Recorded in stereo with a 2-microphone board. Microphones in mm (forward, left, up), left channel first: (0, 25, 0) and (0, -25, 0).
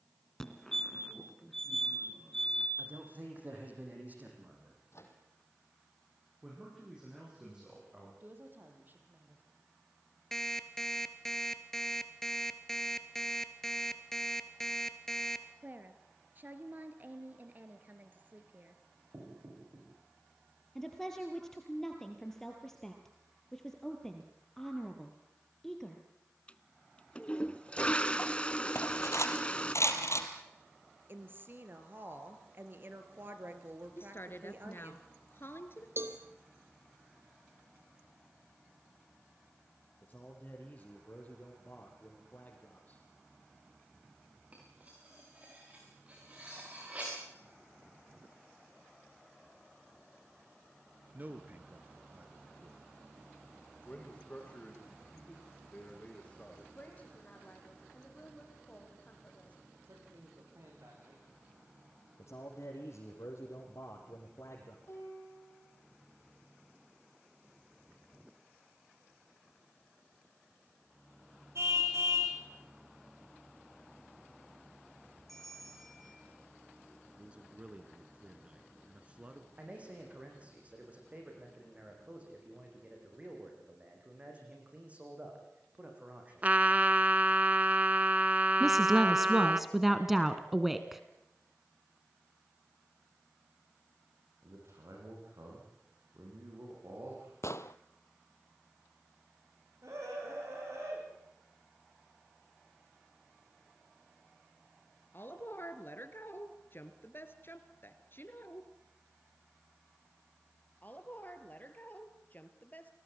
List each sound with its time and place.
0.4 s a fire alarm: 10° left (ahead or behind), 2 m
2.8 s a man speaking: 35° right (ahead or behind), 7.5 m
4.9 s a microwave: 60° left (ahead or behind), 3.5 m
6.4 s a man speaking: 15° right (ahead or behind), 8 m
8.2 s a woman speaking: 40° right (ahead or behind), 5.5 m
10.3 s an alarm clock: 10° left (ahead or behind), 1.6 m
15.6 s a woman speaking: 40° right (ahead or behind), 2.5 m
19.1 s knocking: 65° right (ahead or behind), 10 m
20.8 s a woman speaking: 10° left (ahead or behind), 2.5 m
26.5 s a toilet flushing: 25° left (ahead or behind), 0.6 m
28.8 s cutlery clinking: 70° left (ahead or behind), 2.5 m
31.1 s a woman speaking: 45° right (ahead or behind), 2.5 m
34.0 s a woman speaking: 50° left (ahead or behind), 2.5 m
36.0 s a cowbell: 50° right (ahead or behind), 2.5 m
40.0 s a man speaking: 30° left (ahead or behind), 4.5 m
44.5 s cutlery clinking: 30° right (ahead or behind), 8 m
51.1 s a man speaking: 35° right (ahead or behind), 2 m
53.9 s a man speaking: 25° left (ahead or behind), 8.5 m
56.7 s a woman speaking: 30° left (ahead or behind), 6.5 m
59.9 s a man speaking: 70° right (ahead or behind), 8 m
62.2 s a man speaking: 65° left (ahead or behind), 4.5 m
64.9 s a piano: 55° left (ahead or behind), 6 m
71.5 s a car horn: 65° right (ahead or behind), 4 m
75.3 s a bell: 5° left (ahead or behind), 7 m
77.2 s a man speaking: 25° right (ahead or behind), 2.0 m
79.6 s a man speaking: 25° right (ahead or behind), 8 m
86.4 s a trumpet: 30° right (ahead or behind), 0.8 m
88.6 s a woman speaking: 5° right (ahead or behind), 1.1 m
94.4 s a man speaking: 65° right (ahead or behind), 9 m
97.4 s an explosion: 70° left (ahead or behind), 0.8 m
99.8 s a scream: 70° right (ahead or behind), 8.5 m
105.1 s a woman speaking: 45° left (ahead or behind), 2 m
110.8 s a woman speaking: 35° left (ahead or behind), 2.5 m